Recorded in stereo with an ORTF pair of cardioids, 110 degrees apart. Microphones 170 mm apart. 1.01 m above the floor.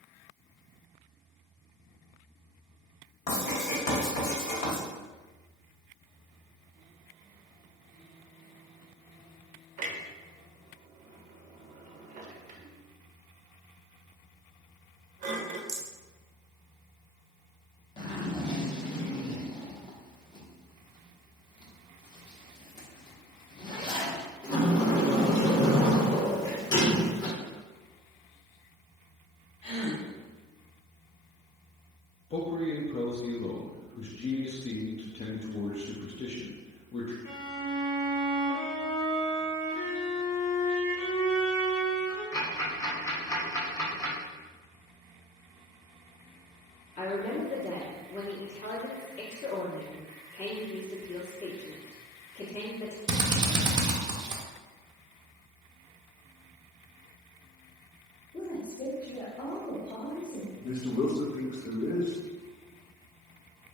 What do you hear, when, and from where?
3.3 s writing: 65° left, 1.9 m
9.8 s a clunk: 50° right, 0.6 m
15.7 s a rattle: 20° right, 0.7 m
18.0 s a zipper: 30° left, 1.0 m
24.4 s a sliding door: 25° left, 1.2 m
29.6 s a gasp: 50° left, 1.6 m
32.3 s a man speaking: 40° left, 0.6 m
37.2 s a violin: 60° left, 1.1 m
42.3 s ticking: 20° left, 1.0 m
47.0 s a woman speaking: 45° left, 1.6 m
53.1 s a drill: 25° right, 0.6 m
58.3 s a woman speaking: 25° left, 1.1 m
60.6 s a man speaking: 55° left, 0.8 m